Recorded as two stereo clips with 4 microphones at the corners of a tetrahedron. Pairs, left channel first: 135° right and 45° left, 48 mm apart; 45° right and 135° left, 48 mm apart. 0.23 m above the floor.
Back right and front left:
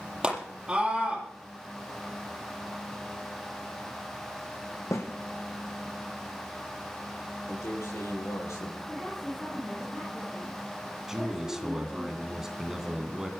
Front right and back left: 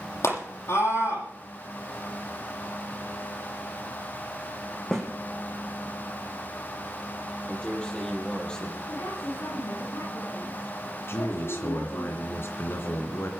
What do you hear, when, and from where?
0.2 s a scream: 30° right, 8 m
4.9 s a snare drum: 130° right, 4.5 m
7.5 s a man speaking: 120° right, 5.5 m
8.9 s a woman speaking: 50° right, 9 m
11.1 s a man speaking: 35° right, 2.5 m